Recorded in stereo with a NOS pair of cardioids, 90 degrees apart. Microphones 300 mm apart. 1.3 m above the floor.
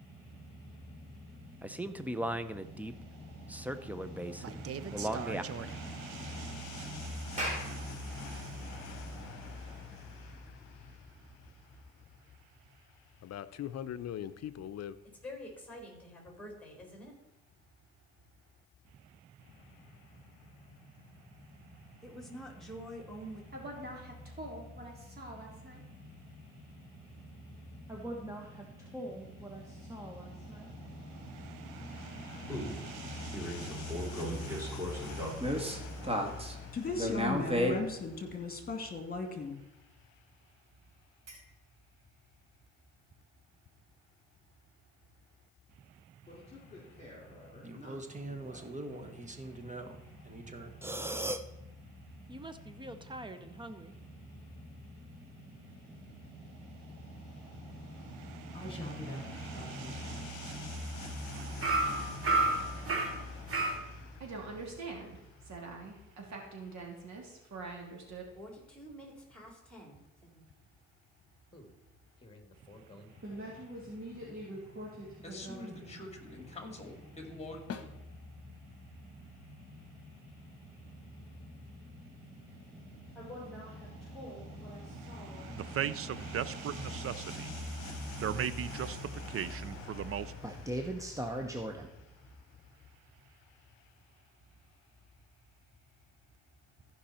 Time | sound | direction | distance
1.6 | a man speaking | 5° right | 0.7 m
4.4 | a man speaking | 50° right | 0.8 m
7.4 | a clap | 25° right | 4 m
13.2 | a man speaking | 55° left | 0.7 m
15.1 | a woman speaking | 5° left | 4.5 m
22.0 | a woman speaking | straight ahead | 2.5 m
23.5 | a woman speaking | 35° right | 3.5 m
27.9 | a woman speaking | 10° right | 1.5 m
32.5 | a man speaking | 10° right | 5 m
35.4 | a man speaking | 20° right | 2 m
36.7 | a woman speaking | 30° left | 2.5 m
41.3 | a clink | 60° right | 3 m
46.3 | a man speaking | 20° left | 4.5 m
47.6 | a man speaking | 25° right | 1.4 m
50.8 | breathing | 10° right | 0.6 m
52.3 | a woman speaking | 15° right | 1.0 m
58.5 | a man speaking | 15° left | 5 m
61.6 | hammering | 50° right | 2.5 m
64.2 | a woman speaking | 65° right | 3 m
68.3 | a woman speaking | 5° left | 4 m
71.5 | a man speaking | 15° left | 2.5 m
73.2 | a woman speaking | 45° right | 2.5 m
75.2 | a man speaking | 20° left | 2.5 m
77.7 | a snare drum | 55° left | 1.1 m
83.2 | a woman speaking | straight ahead | 4.5 m
85.5 | a man speaking | 50° right | 0.6 m
90.4 | a man speaking | 10° right | 0.9 m